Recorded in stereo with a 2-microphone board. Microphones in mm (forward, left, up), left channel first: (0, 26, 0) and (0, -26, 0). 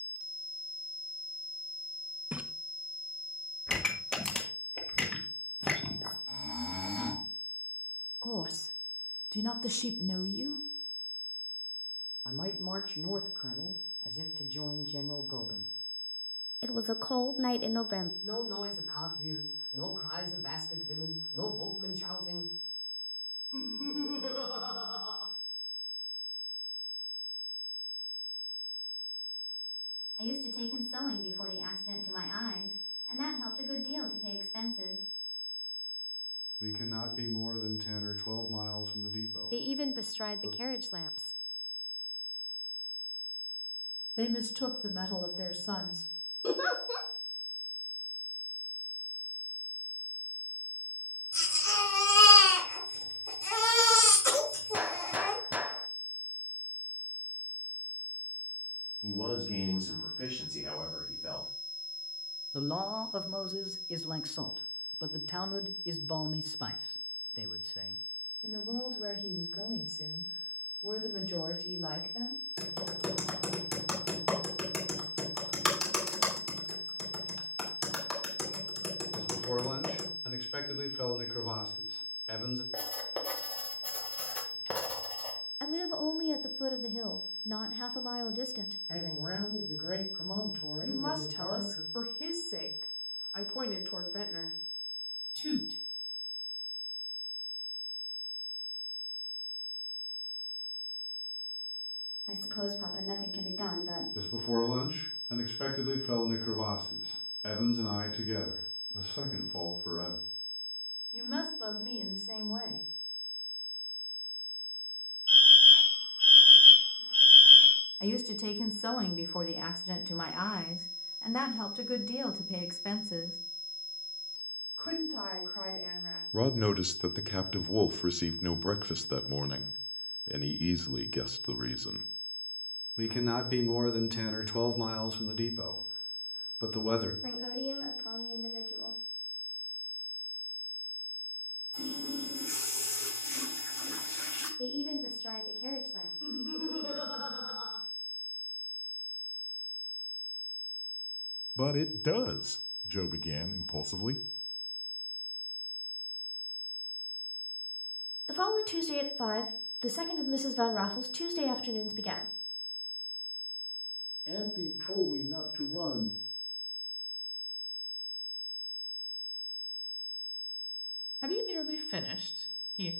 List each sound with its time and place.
2.3 s a splash: 30° right (ahead or behind), 0.8 m
3.7 s a pop: 15° left (ahead or behind), 1.6 m
6.3 s snoring: 15° left (ahead or behind), 3.5 m
8.2 s a woman speaking: 80° left, 1.2 m
12.2 s a man speaking: 20° right (ahead or behind), 1.3 m
16.6 s a woman speaking: 30° left (ahead or behind), 0.6 m
18.2 s a man speaking: 90° left, 6.5 m
23.5 s laughter: 45° left (ahead or behind), 3.5 m
30.2 s a woman speaking: 50° left (ahead or behind), 6 m
36.6 s a man speaking: 60° left (ahead or behind), 1.8 m
39.5 s a woman speaking: centre (ahead or behind), 0.6 m
44.2 s a woman speaking: 50° left (ahead or behind), 1.9 m
46.4 s a giggle: 55° left (ahead or behind), 1.6 m
51.3 s a baby crying: 75° left (ahead or behind), 6.5 m
54.7 s a gunshot: 30° right (ahead or behind), 0.6 m
59.0 s a man speaking: 45° left (ahead or behind), 3.5 m
62.5 s a man speaking: 15° right (ahead or behind), 1.0 m
68.4 s a woman speaking: 70° left (ahead or behind), 5 m
72.6 s typing on a keyboard: 10° left (ahead or behind), 3 m
79.2 s a man speaking: 20° left (ahead or behind), 4.5 m
82.7 s writing: 30° left (ahead or behind), 2 m
85.6 s a woman speaking: 45° left (ahead or behind), 1.2 m
88.9 s a man speaking: 75° left (ahead or behind), 5.5 m
90.8 s a woman speaking: 65° left (ahead or behind), 2.5 m
95.3 s a woman speaking: 20° left (ahead or behind), 5 m
102.3 s a woman speaking: 85° left, 6.5 m
104.2 s a man speaking: 20° left (ahead or behind), 2 m
111.1 s a woman speaking: 20° left (ahead or behind), 4 m
115.3 s a fire alarm: 30° left (ahead or behind), 4.5 m
118.0 s a woman speaking: 60° left (ahead or behind), 1.5 m
124.8 s a woman speaking: 85° left, 6 m
126.3 s a man speaking: 10° right (ahead or behind), 0.8 m
133.0 s a man speaking: 10° left (ahead or behind), 1.7 m
137.2 s a woman speaking: 50° left (ahead or behind), 4 m
141.7 s a running tap: 70° left (ahead or behind), 4.5 m
144.6 s a woman speaking: 65° left (ahead or behind), 3.5 m
146.2 s laughter: 40° left (ahead or behind), 6 m
151.6 s a man speaking: 45° left (ahead or behind), 0.6 m
158.3 s a woman speaking: 20° left (ahead or behind), 2.0 m
164.3 s a man speaking: 75° left (ahead or behind), 5.5 m
171.2 s a woman speaking: 5° right (ahead or behind), 1.3 m